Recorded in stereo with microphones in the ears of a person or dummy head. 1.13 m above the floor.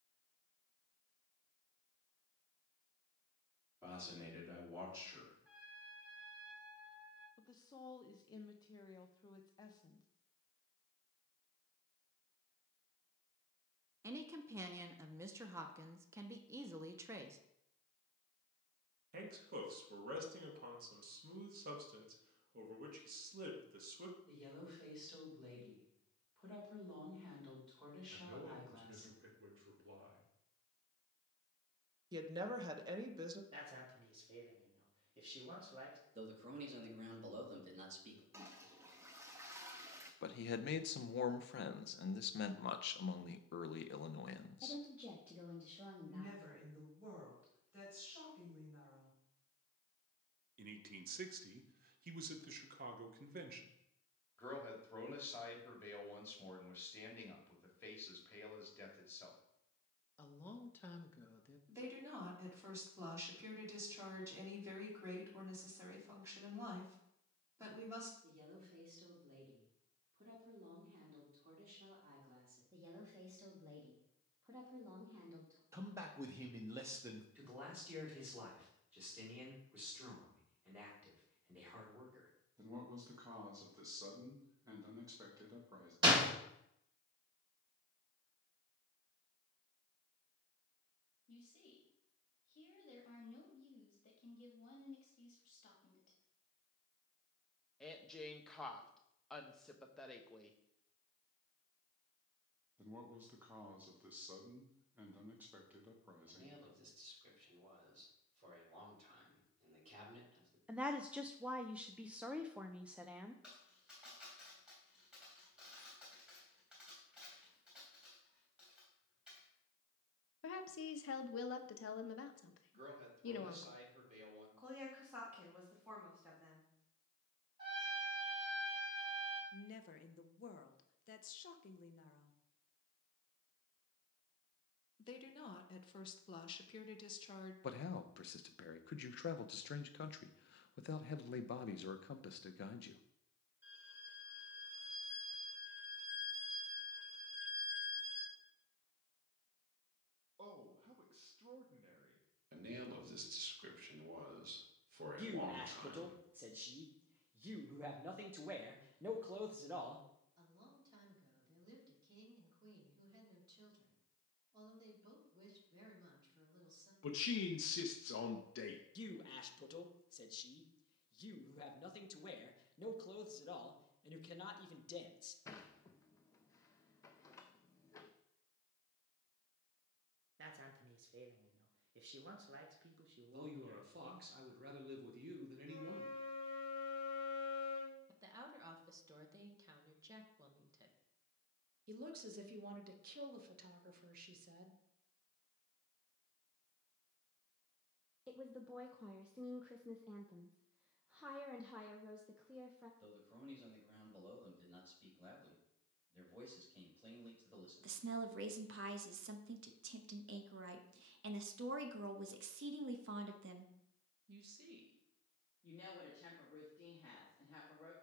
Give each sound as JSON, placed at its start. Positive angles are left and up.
{"t": 3.8, "sound": "a man speaking", "side_deg": -15, "distance_m": 3.0}
{"t": 5.5, "sound": "a trumpet", "side_deg": -5, "distance_m": 4.0}
{"t": 7.4, "sound": "a woman speaking", "side_deg": 20, "distance_m": 0.6}
{"t": 14.0, "sound": "a woman speaking", "side_deg": -15, "distance_m": 0.5}
{"t": 19.1, "sound": "a man speaking", "side_deg": -55, "distance_m": 1.6}
{"t": 24.3, "sound": "a woman speaking", "side_deg": 0, "distance_m": 4.0}
{"t": 28.1, "sound": "a man speaking", "side_deg": -65, "distance_m": 1.8}
{"t": 32.1, "sound": "a woman speaking", "side_deg": -25, "distance_m": 0.9}
{"t": 33.5, "sound": "a man speaking", "side_deg": -30, "distance_m": 2.0}
{"t": 36.1, "sound": "a man speaking", "side_deg": -45, "distance_m": 2.0}
{"t": 38.3, "sound": "a toilet flushing", "side_deg": -15, "distance_m": 0.7}
{"t": 40.2, "sound": "a man speaking", "side_deg": 55, "distance_m": 0.5}
{"t": 44.6, "sound": "a woman speaking", "side_deg": -5, "distance_m": 1.6}
{"t": 46.0, "sound": "a woman speaking", "side_deg": -5, "distance_m": 4.5}
{"t": 50.6, "sound": "a man speaking", "side_deg": -50, "distance_m": 0.9}
{"t": 54.4, "sound": "a man speaking", "side_deg": 15, "distance_m": 1.9}
{"t": 60.2, "sound": "a woman speaking", "side_deg": 15, "distance_m": 1.0}
{"t": 61.7, "sound": "a woman speaking", "side_deg": -15, "distance_m": 2.5}
{"t": 68.2, "sound": "a woman speaking", "side_deg": -45, "distance_m": 1.8}
{"t": 72.7, "sound": "a woman speaking", "side_deg": -15, "distance_m": 1.6}
{"t": 75.7, "sound": "a man speaking", "side_deg": -15, "distance_m": 0.7}
{"t": 77.3, "sound": "a man speaking", "side_deg": -5, "distance_m": 3.5}
{"t": 82.6, "sound": "a man speaking", "side_deg": -15, "distance_m": 1.7}
{"t": 86.0, "sound": "a door slam", "side_deg": -30, "distance_m": 3.0}
{"t": 91.3, "sound": "a woman speaking", "side_deg": 45, "distance_m": 2.0}
{"t": 97.8, "sound": "a woman speaking", "side_deg": 0, "distance_m": 0.8}
{"t": 102.8, "sound": "a man speaking", "side_deg": -5, "distance_m": 1.1}
{"t": 106.3, "sound": "a man speaking", "side_deg": -40, "distance_m": 3.5}
{"t": 110.7, "sound": "a woman speaking", "side_deg": -5, "distance_m": 0.5}
{"t": 113.4, "sound": "a dropped coin", "side_deg": -5, "distance_m": 3.0}
{"t": 120.4, "sound": "a woman speaking", "side_deg": 80, "distance_m": 0.8}
{"t": 122.7, "sound": "a man speaking", "side_deg": -40, "distance_m": 2.5}
{"t": 124.6, "sound": "a woman speaking", "side_deg": -5, "distance_m": 2.5}
{"t": 127.6, "sound": "a trumpet", "side_deg": -30, "distance_m": 4.0}
{"t": 129.5, "sound": "a woman speaking", "side_deg": 45, "distance_m": 0.7}
{"t": 135.0, "sound": "a woman speaking", "side_deg": 25, "distance_m": 0.8}
{"t": 137.6, "sound": "a man speaking", "side_deg": 60, "distance_m": 0.6}
{"t": 143.6, "sound": "a violin", "side_deg": -10, "distance_m": 2.5}
{"t": 150.4, "sound": "a man speaking", "side_deg": -30, "distance_m": 1.3}
{"t": 152.5, "sound": "a man speaking", "side_deg": -55, "distance_m": 1.5}
{"t": 155.2, "sound": "a man speaking", "side_deg": -10, "distance_m": 1.0}
{"t": 160.4, "sound": "a woman speaking", "side_deg": -25, "distance_m": 3.0}
{"t": 167.0, "sound": "a man speaking", "side_deg": 75, "distance_m": 0.6}
{"t": 168.9, "sound": "a man speaking", "side_deg": 25, "distance_m": 1.0}
{"t": 175.4, "sound": "a sliding door", "side_deg": 20, "distance_m": 0.5}
{"t": 180.4, "sound": "a man speaking", "side_deg": -60, "distance_m": 0.8}
{"t": 183.3, "sound": "a man speaking", "side_deg": -50, "distance_m": 1.0}
{"t": 185.7, "sound": "a flute", "side_deg": 35, "distance_m": 3.0}
{"t": 188.1, "sound": "a woman speaking", "side_deg": -20, "distance_m": 1.2}
{"t": 191.9, "sound": "a woman speaking", "side_deg": -55, "distance_m": 1.0}
{"t": 198.3, "sound": "a woman speaking", "side_deg": -10, "distance_m": 0.6}
{"t": 203.0, "sound": "a man speaking", "side_deg": -10, "distance_m": 4.5}
{"t": 207.8, "sound": "a woman speaking", "side_deg": -80, "distance_m": 0.9}
{"t": 214.3, "sound": "a woman speaking", "side_deg": -60, "distance_m": 1.4}
{"t": 215.6, "sound": "a woman speaking", "side_deg": 20, "distance_m": 2.0}